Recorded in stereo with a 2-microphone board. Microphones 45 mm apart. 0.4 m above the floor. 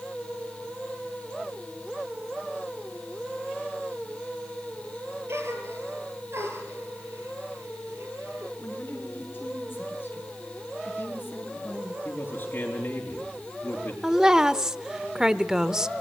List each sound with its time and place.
5.3 s a gasp: 75° right (ahead or behind), 5 m
8.6 s a woman speaking: 45° left (ahead or behind), 6 m
12.1 s a man speaking: 45° left (ahead or behind), 7.5 m
14.0 s a woman speaking: 10° right (ahead or behind), 0.8 m